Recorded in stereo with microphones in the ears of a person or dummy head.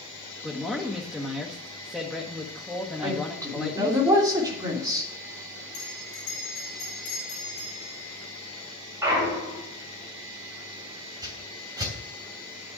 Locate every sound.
0.4 s a man speaking: centre (ahead or behind), 1.4 m
3.0 s a woman speaking: 20° right (ahead or behind), 3 m
5.7 s a bell: 30° left (ahead or behind), 5.5 m
9.0 s a clunk: 10° right (ahead or behind), 8 m
11.2 s a whoosh: 20° right (ahead or behind), 3 m